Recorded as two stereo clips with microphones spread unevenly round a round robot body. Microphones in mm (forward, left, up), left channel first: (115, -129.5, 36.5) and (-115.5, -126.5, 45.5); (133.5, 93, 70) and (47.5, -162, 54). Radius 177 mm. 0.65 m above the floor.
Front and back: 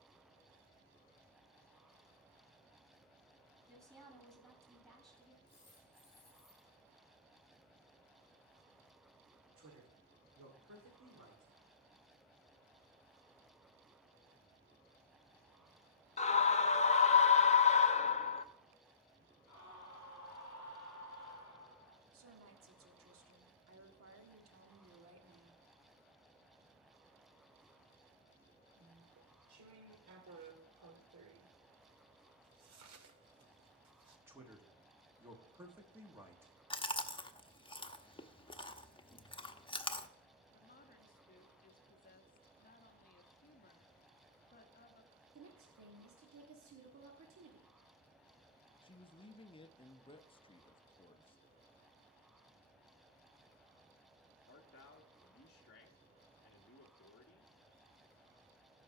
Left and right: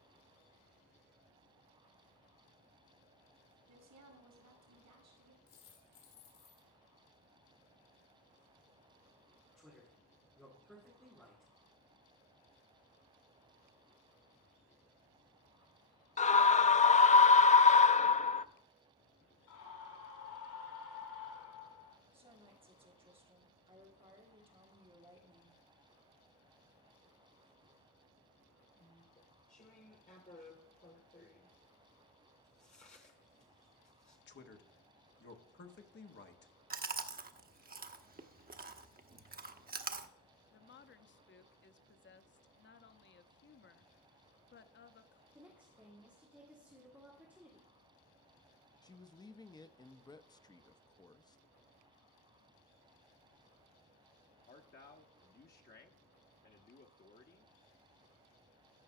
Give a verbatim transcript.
Luciana was about to be dashed to you. Twitter, you're perfectly right. Sir Maxie, Sir Tristram, I require you to tell me your right name. Chewing Emperor Part thirty. Twitter, you're perfectly right. The modern spook is possessed not only of humor, but of a... The next thing is to take a suitable opportunity. She was leaving it in Brett Street, of course. Art thou a new strength and a new authority?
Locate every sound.
3.7 s a woman speaking: 105° right, 5 m
5.5 s a dropped coin: 85° left, 5 m
9.6 s a man speaking: 160° left, 2.5 m
16.2 s a scream: 20° left, 0.6 m
19.5 s a scream: 80° left, 6 m
22.1 s a woman speaking: 175° right, 1.7 m
28.8 s chewing: 140° left, 0.6 m
34.3 s a man speaking: 100° left, 1.1 m
36.7 s chewing: 65° right, 0.9 m
40.5 s a woman speaking: 35° left, 0.8 m
45.4 s a woman speaking: 170° left, 1.4 m
48.8 s a man speaking: 5° left, 0.6 m
54.5 s a man speaking: 20° left, 0.9 m